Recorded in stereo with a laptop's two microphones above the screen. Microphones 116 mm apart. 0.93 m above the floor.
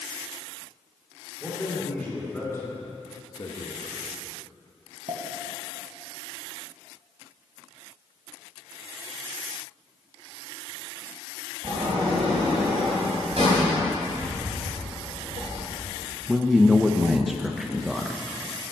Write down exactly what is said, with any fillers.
What can you do about it? Said he. Well, you know what my instructions are.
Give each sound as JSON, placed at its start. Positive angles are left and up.
{"t": 1.4, "sound": "a man speaking", "side_deg": 5, "distance_m": 3.0}
{"t": 5.1, "sound": "a pop", "side_deg": -55, "distance_m": 1.7}
{"t": 11.6, "sound": "a sliding door", "side_deg": -65, "distance_m": 4.0}
{"t": 16.3, "sound": "a man speaking", "side_deg": 0, "distance_m": 0.7}